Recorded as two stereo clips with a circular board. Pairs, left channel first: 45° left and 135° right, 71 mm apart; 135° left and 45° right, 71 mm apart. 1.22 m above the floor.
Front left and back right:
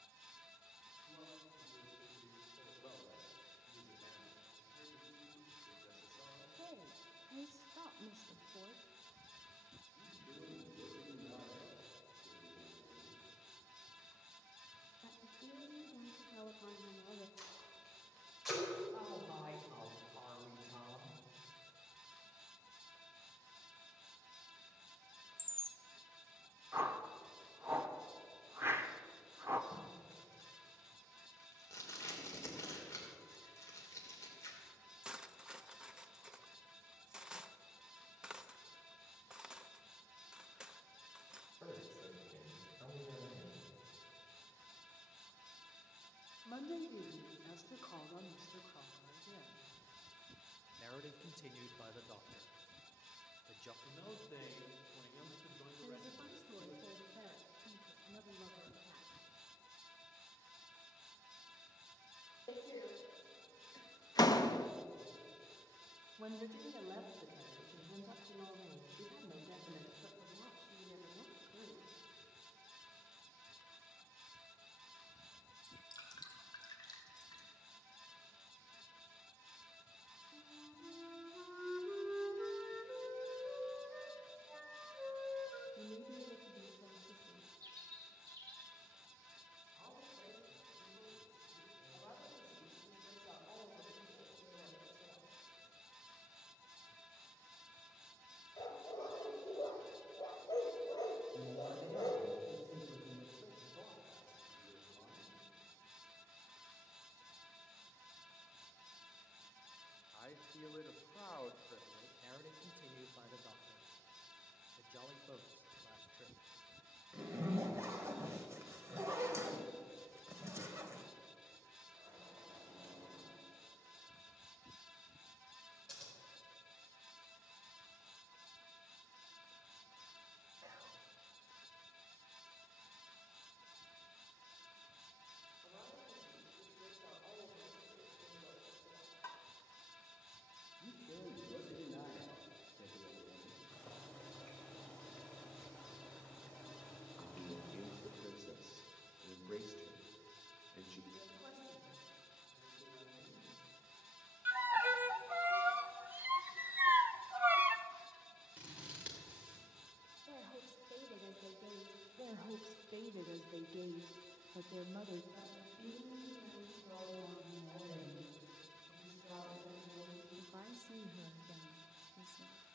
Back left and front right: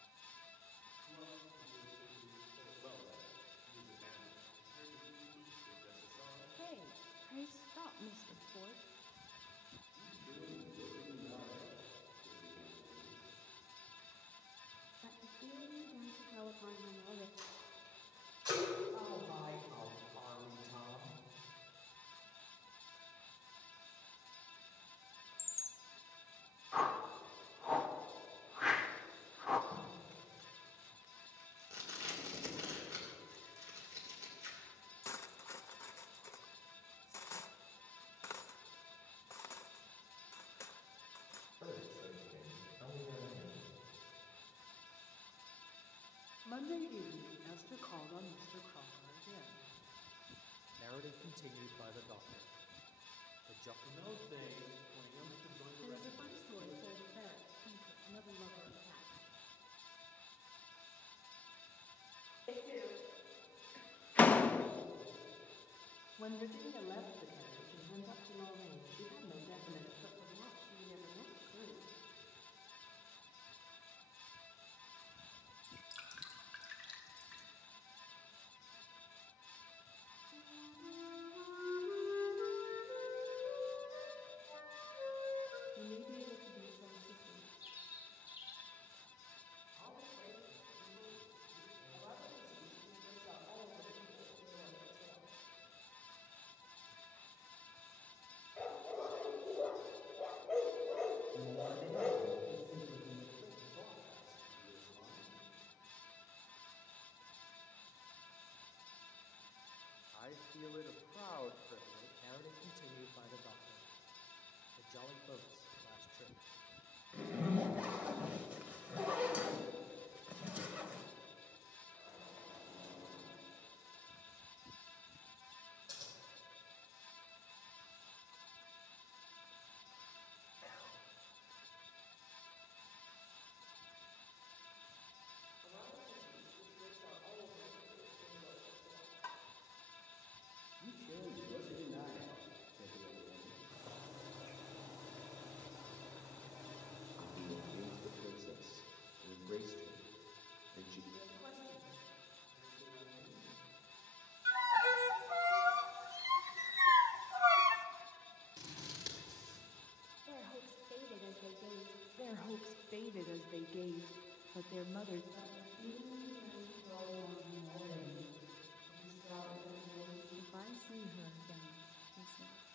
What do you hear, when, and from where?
1.1 s a man speaking: 60° right, 4.5 m
2.8 s a man speaking: 25° left, 2.5 m
6.6 s a woman speaking: 145° right, 0.6 m
9.9 s a man speaking: 70° right, 4 m
15.0 s a woman speaking: 10° left, 1.4 m
17.4 s tape being pulled: 50° right, 4.5 m
18.9 s a man speaking: 60° right, 3.5 m
25.4 s a chime: 115° left, 0.7 m
26.7 s a whoosh: 125° right, 0.9 m
29.7 s tape being pulled: 5° right, 3 m
35.0 s cutlery clinking: 150° left, 0.6 m
41.6 s a man speaking: 45° right, 3.5 m
46.5 s a woman speaking: 80° left, 1.0 m
50.8 s a man speaking: 45° right, 0.6 m
53.8 s a man speaking: 10° right, 1.2 m
55.8 s a woman speaking: 100° right, 1.4 m
62.5 s a door slam: 65° left, 0.7 m
66.2 s a woman speaking: 175° right, 1.3 m
70.0 s a woman speaking: 95° right, 1.7 m
75.6 s dripping: 35° left, 2.5 m
80.3 s a flute: 50° right, 2 m
85.8 s a woman speaking: 30° left, 1.3 m
87.6 s a bird: 105° right, 2.0 m
89.8 s a man speaking: 95° right, 4 m
91.9 s a woman speaking: 35° right, 3.5 m
98.6 s a dog barking: 50° left, 1.8 m
101.3 s a man speaking: 110° right, 2.5 m
103.4 s a man speaking: 60° right, 4 m
110.1 s a man speaking: 105° left, 0.7 m
112.2 s a man speaking: 160° left, 0.8 m
117.1 s a zipper: 105° right, 1.3 m
121.9 s knocking: 80° right, 4 m
125.9 s scissors: 40° right, 4 m
130.6 s whispering: 175° right, 0.8 m
135.6 s a woman speaking: 80° right, 4.5 m
139.2 s tapping: 90° left, 1.2 m
140.8 s a man speaking: 10° right, 2.0 m
143.7 s boiling: 30° right, 3 m
147.2 s a man speaking: 50° right, 1.6 m
151.1 s a woman speaking: 90° right, 3.5 m
154.4 s a violin: 75° right, 0.5 m
158.6 s scissors: 65° right, 2.5 m
160.3 s a woman speaking: 100° right, 1.1 m
162.2 s a woman speaking: 145° right, 0.9 m
165.3 s a woman speaking: 85° right, 7 m
170.4 s a woman speaking: 105° right, 0.7 m